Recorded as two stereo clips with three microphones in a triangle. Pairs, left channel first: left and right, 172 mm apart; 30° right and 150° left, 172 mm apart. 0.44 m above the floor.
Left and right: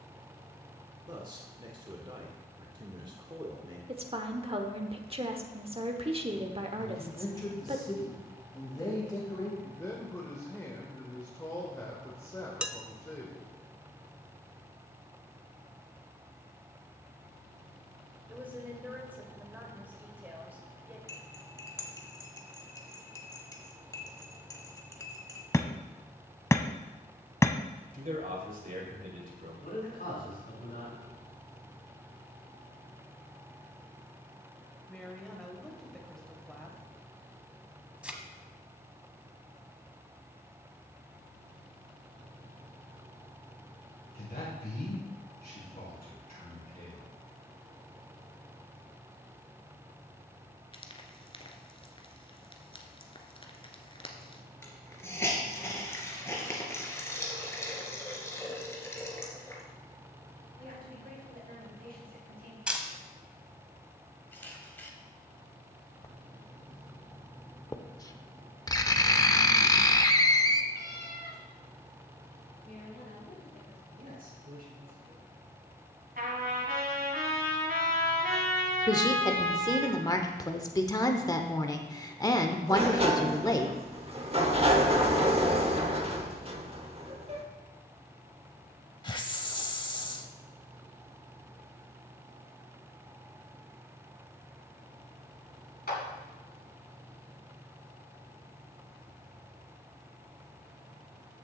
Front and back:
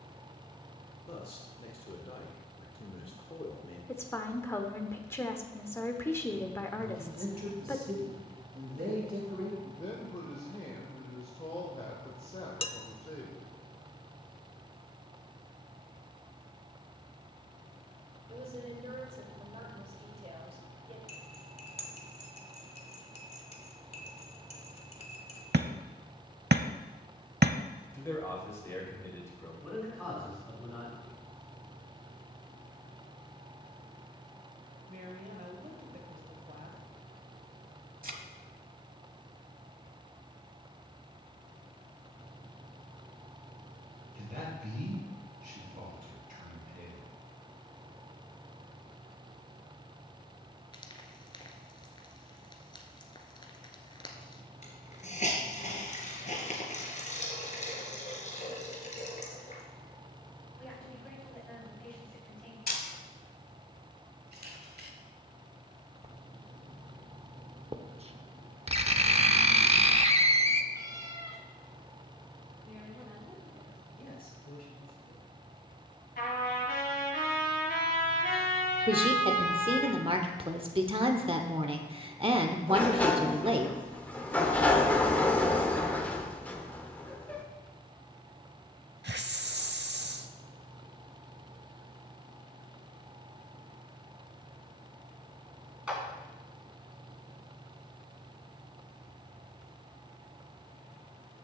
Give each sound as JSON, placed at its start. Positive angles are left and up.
{"t": 1.1, "sound": "a man speaking", "azimuth_deg": -50, "distance_m": 0.9}
{"t": 3.9, "sound": "a woman speaking", "azimuth_deg": -95, "distance_m": 0.9}
{"t": 6.8, "sound": "a man speaking", "azimuth_deg": 155, "distance_m": 3.0}
{"t": 9.6, "sound": "a man speaking", "azimuth_deg": 20, "distance_m": 1.3}
{"t": 12.6, "sound": "dishes clattering", "azimuth_deg": -10, "distance_m": 0.5}
{"t": 18.3, "sound": "a woman speaking", "azimuth_deg": -165, "distance_m": 1.9}
{"t": 21.1, "sound": "cutlery clinking", "azimuth_deg": 20, "distance_m": 1.1}
{"t": 25.5, "sound": "hammering", "azimuth_deg": 160, "distance_m": 0.5}
{"t": 27.9, "sound": "a man speaking", "azimuth_deg": -100, "distance_m": 2.5}
{"t": 29.6, "sound": "a man speaking", "azimuth_deg": 65, "distance_m": 3.5}
{"t": 34.9, "sound": "a woman speaking", "azimuth_deg": 175, "distance_m": 1.8}
{"t": 38.0, "sound": "a thud", "azimuth_deg": -170, "distance_m": 0.9}
{"t": 44.1, "sound": "a man speaking", "azimuth_deg": 115, "distance_m": 5.0}
{"t": 50.7, "sound": "frying", "azimuth_deg": 30, "distance_m": 1.1}
{"t": 54.6, "sound": "a hiss", "azimuth_deg": 15, "distance_m": 2.0}
{"t": 60.6, "sound": "a woman speaking", "azimuth_deg": -110, "distance_m": 3.5}
{"t": 62.7, "sound": "a camera shutter", "azimuth_deg": -5, "distance_m": 1.2}
{"t": 64.3, "sound": "a camera shutter", "azimuth_deg": 165, "distance_m": 1.2}
{"t": 66.0, "sound": "writing", "azimuth_deg": 145, "distance_m": 0.6}
{"t": 70.7, "sound": "a cat meowing", "azimuth_deg": 80, "distance_m": 1.5}
{"t": 72.6, "sound": "a woman speaking", "azimuth_deg": 80, "distance_m": 4.5}
{"t": 73.9, "sound": "a man speaking", "azimuth_deg": -60, "distance_m": 4.5}
{"t": 76.2, "sound": "a trumpet", "azimuth_deg": -60, "distance_m": 1.9}
{"t": 78.9, "sound": "a woman speaking", "azimuth_deg": 135, "distance_m": 0.9}
{"t": 82.7, "sound": "a sliding door", "azimuth_deg": -105, "distance_m": 0.9}
{"t": 89.0, "sound": "a hiss", "azimuth_deg": 150, "distance_m": 0.5}
{"t": 95.9, "sound": "a clap", "azimuth_deg": 65, "distance_m": 2.5}